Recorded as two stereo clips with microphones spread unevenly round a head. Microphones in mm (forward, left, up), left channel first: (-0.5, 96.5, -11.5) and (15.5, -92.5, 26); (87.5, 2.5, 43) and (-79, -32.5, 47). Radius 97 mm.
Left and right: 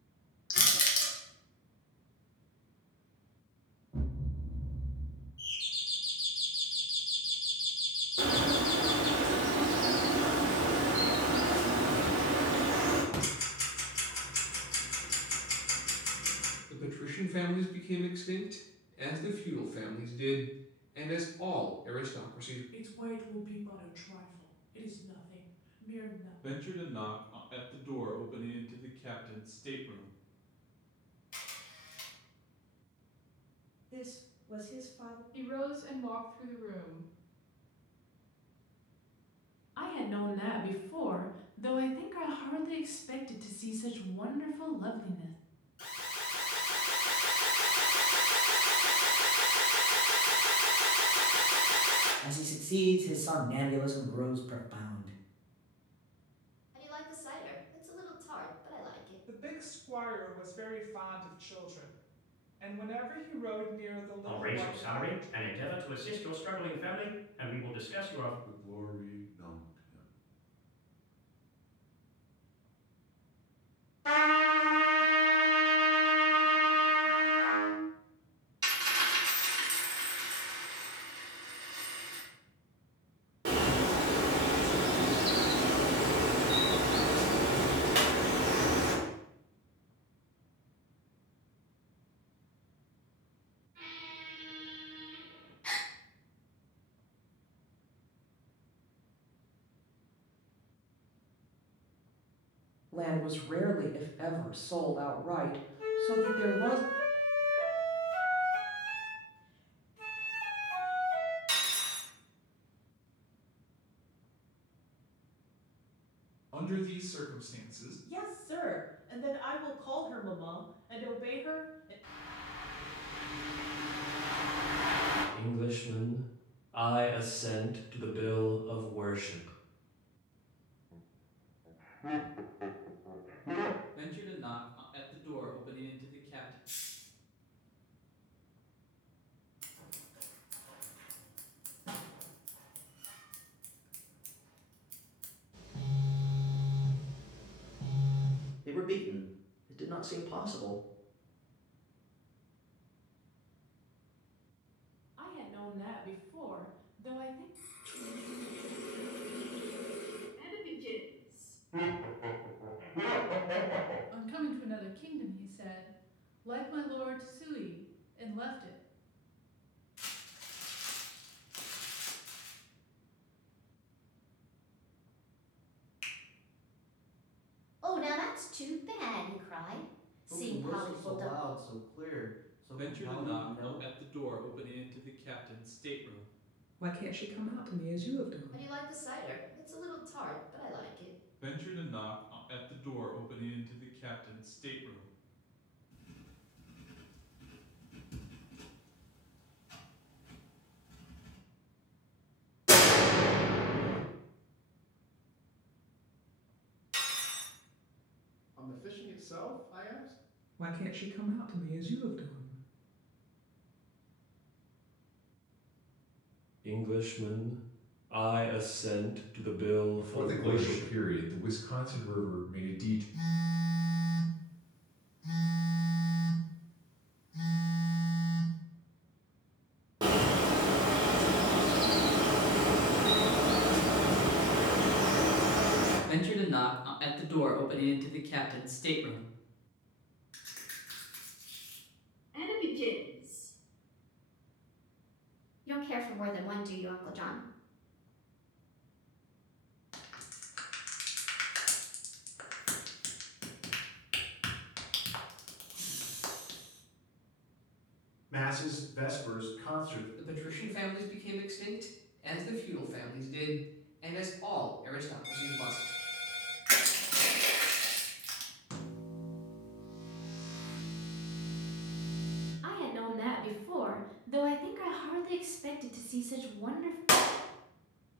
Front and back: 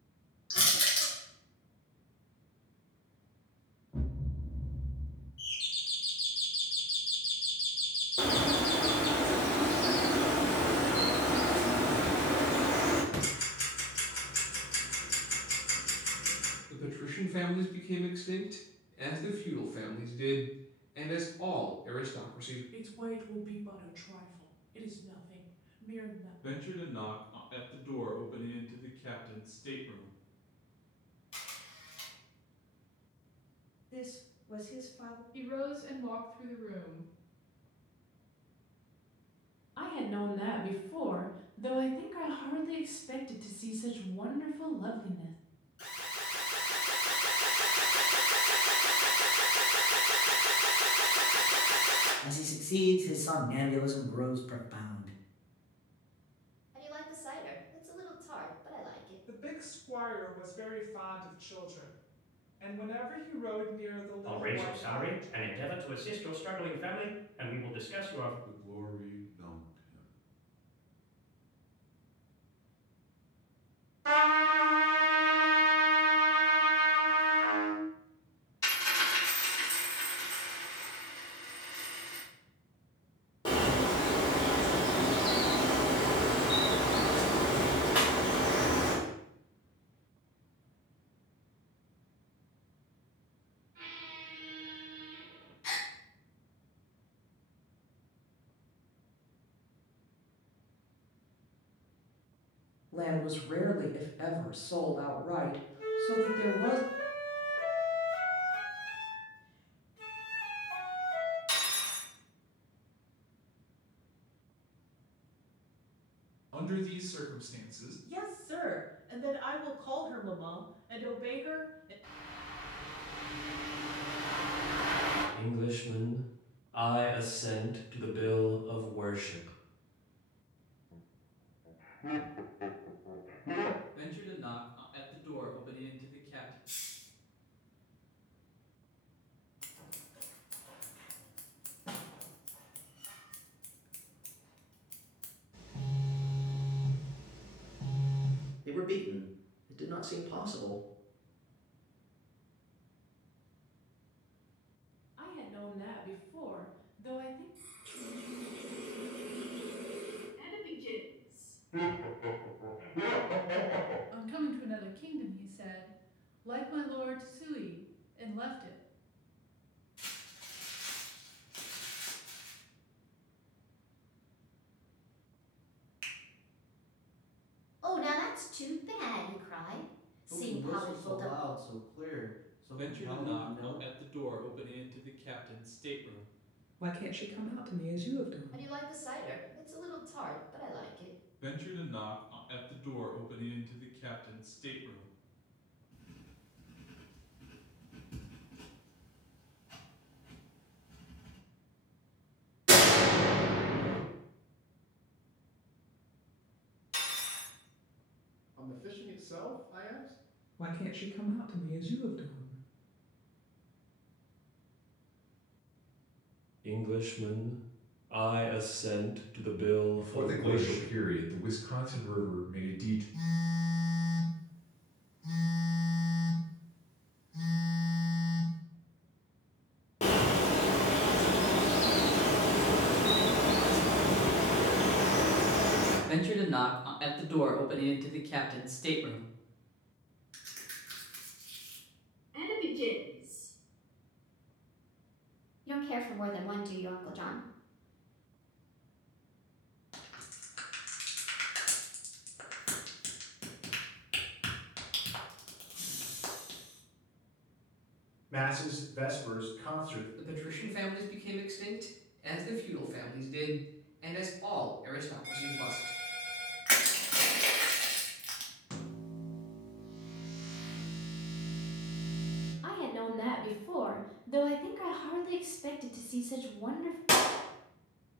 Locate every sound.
0.5 s crushing: 60° left, 0.6 m
3.9 s a thud: 65° right, 0.9 m
5.4 s a doorbell: 30° left, 0.8 m
8.2 s a bird: 65° right, 0.8 m
13.1 s ticking: 20° left, 1.6 m
16.7 s a man speaking: 50° left, 1.0 m
22.7 s a woman speaking: 105° left, 1.0 m
26.4 s a man speaking: 5° left, 0.7 m
31.3 s a camera shutter: 65° left, 0.9 m
33.9 s a woman speaking: 25° right, 1.1 m
35.3 s a woman speaking: 90° left, 1.5 m
39.8 s a woman speaking: 75° left, 0.8 m
45.8 s an alarm: 45° left, 1.0 m
52.2 s a man speaking: 20° right, 0.8 m
56.7 s a woman speaking: 110° left, 1.0 m
59.3 s a woman speaking: 20° right, 1.2 m
64.2 s a man speaking: 100° left, 1.3 m
68.5 s a man speaking: 155° left, 0.7 m
74.0 s a trumpet: 160° left, 1.3 m
78.6 s a dropped coin: 50° right, 1.0 m
83.5 s a bird: 50° right, 1.0 m
88.0 s breaking glass: 90° right, 0.7 m
93.8 s a squeak: 130° right, 0.8 m
95.6 s a gasp: 5° left, 0.5 m
102.9 s a woman speaking: 15° left, 1.0 m
105.8 s a flute: 40° left, 1.3 m
111.5 s cutlery clinking: 50° right, 1.1 m
116.5 s a man speaking: 160° right, 0.9 m
118.0 s a woman speaking: 165° left, 1.3 m
122.0 s a bird: 75° left, 1.3 m
125.3 s a man speaking: 10° left, 1.1 m
130.9 s laughter: 15° left, 0.5 m
133.9 s a man speaking: 15° left, 0.8 m
136.7 s a hiss: 60° left, 1.2 m
139.6 s scissors: 70° right, 0.6 m
145.5 s a phone buzzing: 105° right, 1.3 m
148.7 s a man speaking: straight behind, 1.0 m
155.2 s a woman speaking: 15° right, 1.1 m
157.6 s a running tap: 135° left, 0.5 m
160.4 s a woman speaking: 10° left, 1.3 m
161.7 s laughter: 5° right, 1.3 m
164.1 s a woman speaking: 130° right, 0.8 m
170.0 s crumpling: 75° left, 0.7 m
176.0 s a finger snap: 155° left, 0.7 m
177.8 s a woman speaking: straight ahead, 0.9 m
180.3 s a man speaking: 20° left, 1.2 m
182.8 s a man speaking: 125° right, 0.8 m
186.8 s a woman speaking: 130° right, 0.8 m
188.5 s a woman speaking: 100° left, 1.5 m
191.4 s a man speaking: 10° left, 1.3 m
195.9 s writing: 90° left, 1.3 m
202.7 s a door slam: 170° left, 0.9 m
206.9 s cutlery clinking: 40° right, 0.9 m
208.6 s a man speaking: 160° left, 1.1 m
210.6 s a woman speaking: 50° right, 0.5 m
216.6 s a man speaking: 135° right, 0.8 m
220.0 s a man speaking: 30° left, 1.2 m
223.1 s a phone buzzing: 65° left, 1.1 m
230.0 s a bird: 15° right, 0.7 m
236.1 s a man speaking: 105° left, 0.7 m
240.3 s a crack: straight behind, 1.4 m
242.3 s a woman speaking: straight behind, 1.3 m
245.7 s a woman speaking: 70° left, 0.9 m
249.9 s a crack: 70° left, 0.7 m
255.6 s laughter: 10° left, 0.5 m
258.3 s a man speaking: 95° left, 1.3 m
260.2 s a man speaking: 155° left, 1.2 m
265.2 s a ringtone: 155° left, 1.0 m
266.7 s crushing: 85° right, 1.1 m
268.7 s a microwave: 100° left, 1.5 m
272.6 s a woman speaking: 55° right, 0.8 m
277.1 s a clap: 65° left, 0.7 m